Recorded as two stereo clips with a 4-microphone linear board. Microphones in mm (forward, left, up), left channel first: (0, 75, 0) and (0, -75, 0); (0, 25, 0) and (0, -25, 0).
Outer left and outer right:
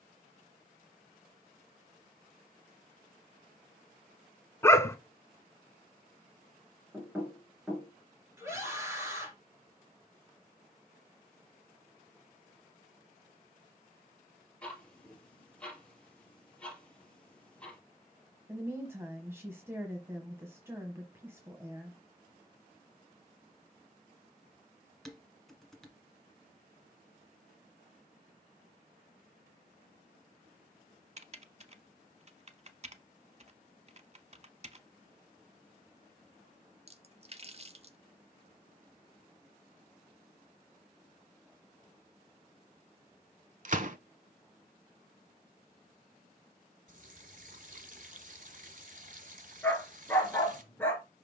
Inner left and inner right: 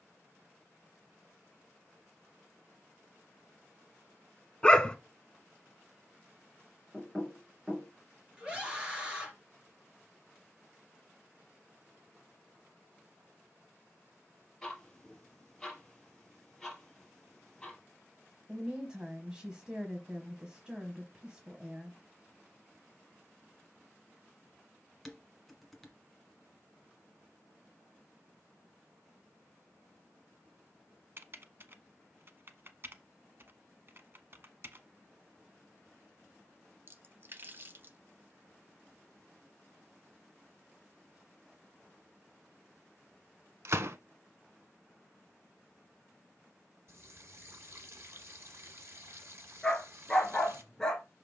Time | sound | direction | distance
4.6 | a dog barking | 15° left (ahead or behind) | 1.0 m
6.9 | knocking | 10° right (ahead or behind) | 2.5 m
8.4 | a scream | 15° right (ahead or behind) | 3.5 m
14.6 | ticking | 5° left (ahead or behind) | 2.5 m
18.5 | a woman speaking | 15° right (ahead or behind) | 1.2 m
25.1 | dishes clattering | centre (ahead or behind) | 1.4 m
31.2 | typing on a keyboard | 45° right (ahead or behind) | 0.6 m
36.9 | a splash | 40° right (ahead or behind) | 0.6 m
43.6 | a gunshot | 55° right (ahead or behind) | 0.6 m
46.9 | a running tap | 55° right (ahead or behind) | 1.4 m
49.6 | a dog barking | 15° left (ahead or behind) | 1.7 m